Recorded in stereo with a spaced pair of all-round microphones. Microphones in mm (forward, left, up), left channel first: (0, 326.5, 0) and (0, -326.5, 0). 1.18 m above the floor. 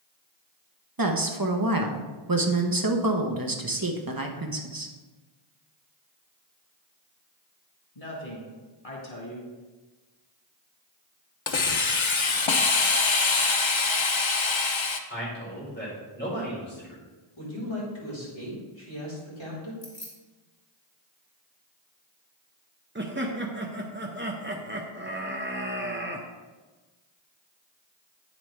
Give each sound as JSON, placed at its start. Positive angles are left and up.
{"t": 1.0, "sound": "a woman speaking", "side_deg": -35, "distance_m": 1.0}
{"t": 8.0, "sound": "a woman speaking", "side_deg": 65, "distance_m": 2.0}
{"t": 11.5, "sound": "a hiss", "side_deg": 50, "distance_m": 0.7}
{"t": 15.1, "sound": "a man speaking", "side_deg": 15, "distance_m": 4.5}
{"t": 17.4, "sound": "a woman speaking", "side_deg": 50, "distance_m": 4.0}
{"t": 19.8, "sound": "keys jangling", "side_deg": 35, "distance_m": 2.0}
{"t": 22.9, "sound": "laughter", "side_deg": -20, "distance_m": 0.7}